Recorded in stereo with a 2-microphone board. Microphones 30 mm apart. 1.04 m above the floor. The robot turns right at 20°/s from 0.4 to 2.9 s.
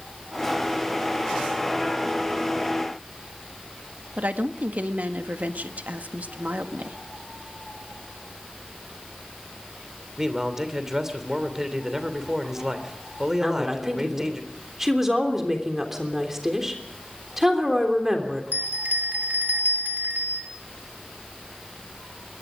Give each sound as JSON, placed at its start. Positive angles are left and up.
{"t": 4.2, "sound": "a woman speaking", "side_deg": -70, "distance_m": 1.7}
{"t": 10.2, "sound": "a man speaking", "side_deg": -15, "distance_m": 3.0}
{"t": 13.4, "sound": "a woman speaking", "side_deg": -15, "distance_m": 3.5}
{"t": 18.5, "sound": "a bell", "side_deg": -80, "distance_m": 3.0}